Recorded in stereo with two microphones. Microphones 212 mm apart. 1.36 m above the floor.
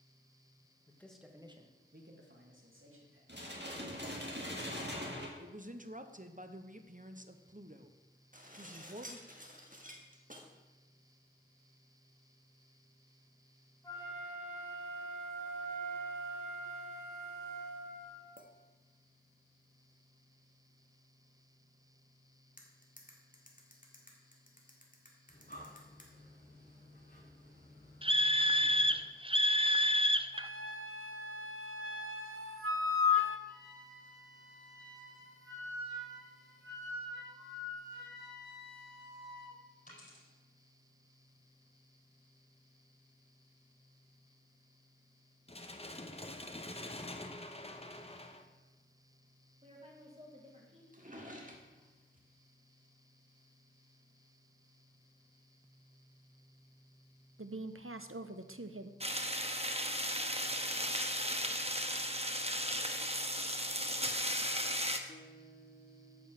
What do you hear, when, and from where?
0.9 s a man speaking: 15° left (ahead or behind), 1.4 m; by 3.2 s 80° right, 2.5 m
3.3 s dishes clattering: 55° right (ahead or behind), 1.7 m
5.4 s a woman speaking: 40° right (ahead or behind), 0.7 m
8.3 s dishes clattering: 40° right (ahead or behind), 1.4 m
13.8 s a flute: 15° left (ahead or behind), 3.5 m
18.4 s a clink: 40° right (ahead or behind), 1.1 m
22.6 s cutlery clinking: 40° left (ahead or behind), 1.8 m
25.3 s breathing: 40° left (ahead or behind), 5 m
28.0 s a scream: 25° right (ahead or behind), 0.7 m
30.3 s a flute: 80° right, 0.7 m
33.5 s a flute: 75° right (ahead or behind), 4 m
39.9 s a dropped coin: 40° left (ahead or behind), 5.5 m
45.5 s dishes clattering: 30° left (ahead or behind), 0.8 m
49.6 s a woman speaking: 30° right (ahead or behind), 3 m
50.9 s a drawer: 40° right (ahead or behind), 1.7 m
57.4 s a woman speaking: 80° right, 0.7 m
59.0 s frying: 30° right (ahead or behind), 0.8 m
65.1 s a guitar: 60° left (ahead or behind), 1.2 m